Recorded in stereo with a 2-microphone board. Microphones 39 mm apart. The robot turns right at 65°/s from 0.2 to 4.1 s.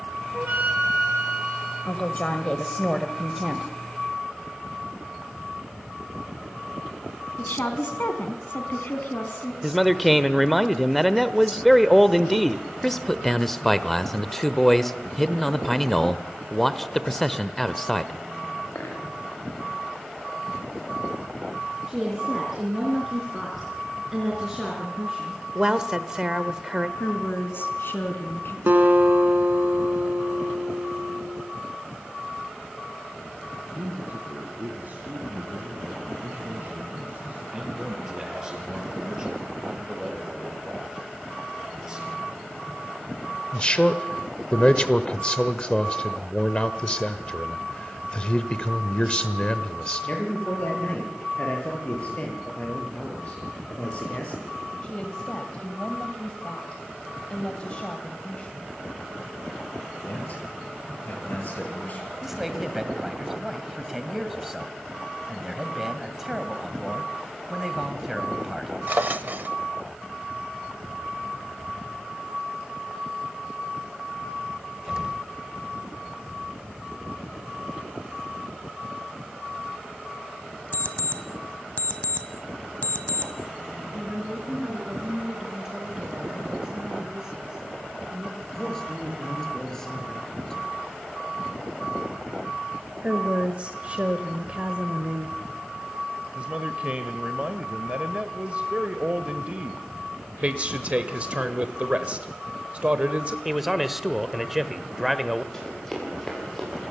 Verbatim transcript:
Uncle John gave a snort of contempt. "It shall be seven," said Petruchio. His mother came and reminded him that Annette was very old indeed. Chris put down his spyglass, and the two boys, hidden on the piney knoll, watched the procession out of sight. She had slept in one lucky spot and left a sharp impression. "Well," said Sarah with courage. Her words showed him. I can go into the house with more information. I have a letter for Lord Pratt. In short, the night's work had so exhausted and worn out this actor that he had become a mere somnambulist. Never before that night had I felt the extent of my own powers, of my sagacity. She had slept in one lucky spot and left a sharp impression. Yet, I glanced at Mercer. This lady had been the writer's wife for ten years or so, and there had been a terrible uproar when they voluntarily parted. Her words showed him the chasm anew. His mother came and reminded him that Annette was very old indeed. Bates should take his turn with the rest. Stoddard is... He was on his stool in a jiffy, driving away.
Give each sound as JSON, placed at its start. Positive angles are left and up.
{"t": 0.3, "sound": "a flute", "azimuth_deg": -135, "distance_m": 3.5}
{"t": 1.9, "sound": "a woman speaking", "azimuth_deg": 90, "distance_m": 1.3}
{"t": 7.4, "sound": "a woman speaking", "side_deg": 65, "distance_m": 3.0}
{"t": 9.6, "sound": "a man speaking", "side_deg": 0, "distance_m": 0.8}
{"t": 12.8, "sound": "a man speaking", "side_deg": 5, "distance_m": 0.9}
{"t": 18.8, "sound": "a dropped coin", "side_deg": 85, "distance_m": 6.0}
{"t": 21.9, "sound": "a woman speaking", "side_deg": -10, "distance_m": 4.0}
{"t": 25.6, "sound": "a woman speaking", "side_deg": -20, "distance_m": 1.2}
{"t": 27.0, "sound": "a woman speaking", "side_deg": 70, "distance_m": 3.5}
{"t": 28.7, "sound": "a guitar", "side_deg": -55, "distance_m": 2.0}
{"t": 33.8, "sound": "a man speaking", "side_deg": -50, "distance_m": 3.0}
{"t": 37.5, "sound": "a man speaking", "side_deg": -15, "distance_m": 7.0}
{"t": 43.5, "sound": "a man speaking", "side_deg": 30, "distance_m": 1.2}
{"t": 50.0, "sound": "a man speaking", "side_deg": 40, "distance_m": 7.5}
{"t": 54.8, "sound": "a woman speaking", "side_deg": 30, "distance_m": 2.5}
{"t": 60.0, "sound": "a man speaking", "side_deg": 45, "distance_m": 7.0}
{"t": 62.2, "sound": "a man speaking", "side_deg": -5, "distance_m": 2.5}
{"t": 68.9, "sound": "a drawer", "side_deg": -55, "distance_m": 0.7}
{"t": 74.9, "sound": "an explosion", "side_deg": -20, "distance_m": 1.5}
{"t": 80.7, "sound": "an alarm clock", "side_deg": 40, "distance_m": 0.9}
{"t": 83.9, "sound": "a woman speaking", "side_deg": -20, "distance_m": 5.5}
{"t": 88.4, "sound": "a man speaking", "side_deg": 15, "distance_m": 6.0}
{"t": 93.0, "sound": "a woman speaking", "side_deg": -35, "distance_m": 1.4}
{"t": 96.3, "sound": "a man speaking", "side_deg": -35, "distance_m": 1.1}
{"t": 100.4, "sound": "a man speaking", "side_deg": -35, "distance_m": 1.2}
{"t": 103.5, "sound": "a man speaking", "side_deg": -5, "distance_m": 1.1}
{"t": 105.5, "sound": "running footsteps", "side_deg": 15, "distance_m": 9.5}